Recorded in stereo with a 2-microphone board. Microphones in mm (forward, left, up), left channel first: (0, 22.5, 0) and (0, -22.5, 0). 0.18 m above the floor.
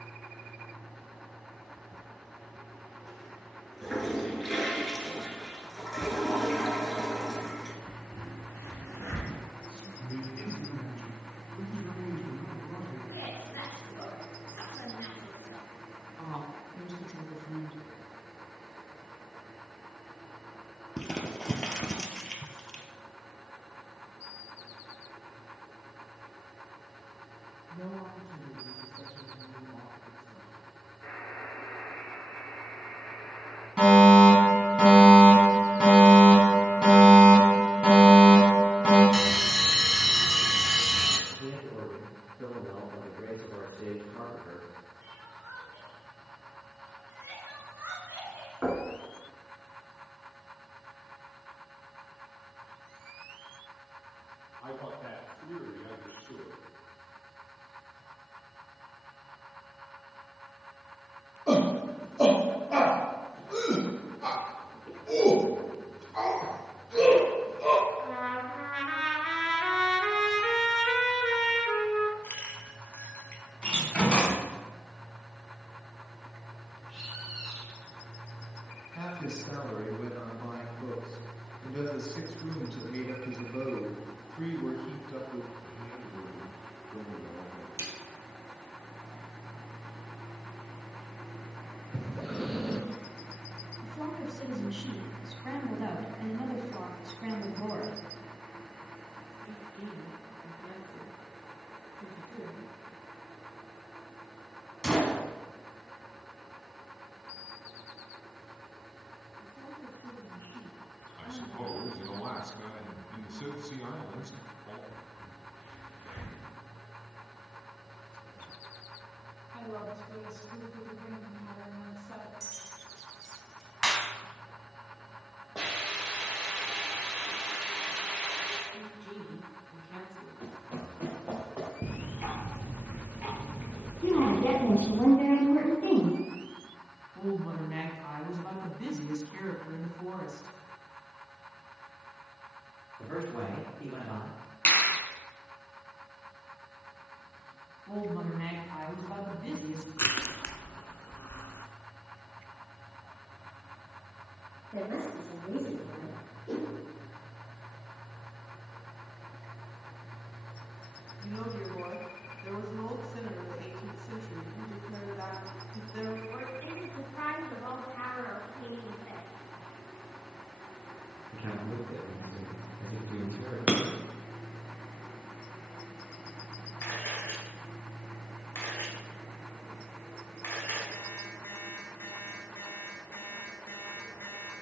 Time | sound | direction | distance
1.8 | a toilet flushing | centre (ahead or behind) | 1.1 m
7.8 | a crack | 75° right (ahead or behind) | 3 m
9.7 | a man speaking | 15° left (ahead or behind) | 2 m
13.1 | a woman speaking | 50° left (ahead or behind) | 2.0 m
16.2 | a woman speaking | 10° left (ahead or behind) | 1.2 m
21.0 | crumpling | 15° left (ahead or behind) | 0.9 m
27.7 | a woman speaking | 10° right (ahead or behind) | 3 m
31.0 | a buzzer | 40° left (ahead or behind) | 1.2 m
33.8 | a fire alarm | 20° right (ahead or behind) | 2.5 m
39.1 | a bell | 5° right (ahead or behind) | 0.8 m
41.3 | a man speaking | 35° right (ahead or behind) | 3 m
45.0 | crying | 55° right (ahead or behind) | 1.8 m
48.6 | knocking | 30° right (ahead or behind) | 1.5 m
54.6 | a man speaking | 50° left (ahead or behind) | 1.9 m
61.5 | a shout | 10° right (ahead or behind) | 2.5 m
68.0 | a trumpet | 10° right (ahead or behind) | 0.9 m
72.2 | a clink | 45° left (ahead or behind) | 0.7 m
73.6 | a door slam | 25° left (ahead or behind) | 1.3 m
76.9 | a bird | 5° right (ahead or behind) | 3 m
79.0 | a man speaking | 15° left (ahead or behind) | 1.3 m
85.6 | a man speaking | 30° left (ahead or behind) | 1.8 m
87.8 | a snare drum | 70° right (ahead or behind) | 1.0 m
91.9 | breathing | 5° right (ahead or behind) | 1.1 m
93.8 | a woman speaking | 15° right (ahead or behind) | 1.1 m
99.4 | a woman speaking | 40° left (ahead or behind) | 1.5 m
104.8 | a gunshot | 5° left (ahead or behind) | 1.2 m
109.4 | a woman speaking | 50° left (ahead or behind) | 1.6 m
111.2 | a man speaking | 5° right (ahead or behind) | 1.1 m
114.9 | a crack | 70° right (ahead or behind) | 3.5 m
119.5 | a woman speaking | 5° left (ahead or behind) | 1.5 m
122.4 | keys jangling | 5° right (ahead or behind) | 2.5 m
123.8 | a clap | 5° left (ahead or behind) | 0.8 m
125.5 | a hiss | 15° right (ahead or behind) | 3 m
128.7 | a woman speaking | 10° left (ahead or behind) | 1.4 m
130.4 | running footsteps | 35° right (ahead or behind) | 3 m
131.8 | ticking | 40° right (ahead or behind) | 1.6 m
134.0 | a woman speaking | 35° left (ahead or behind) | 1.2 m
137.2 | a woman speaking | 5° right (ahead or behind) | 1.1 m
143.0 | a man speaking | 20° left (ahead or behind) | 2.5 m
144.7 | a clap | 45° left (ahead or behind) | 1.2 m
147.9 | a woman speaking | 25° right (ahead or behind) | 1.3 m
150.0 | crushing | 60° left (ahead or behind) | 0.5 m
154.7 | a woman speaking | 60° right (ahead or behind) | 2.5 m
156.5 | a whoosh | 10° right (ahead or behind) | 2.5 m
161.2 | a woman speaking | 15° right (ahead or behind) | 1.0 m
166.3 | a woman speaking | 35° left (ahead or behind) | 1.2 m
171.3 | a man speaking | 45° right (ahead or behind) | 2.5 m
173.7 | breaking glass | 35° right (ahead or behind) | 1.5 m
176.8 | a camera shutter | 55° left (ahead or behind) | 2.5 m
180.9 | an alarm clock | 65° left (ahead or behind) | 1.5 m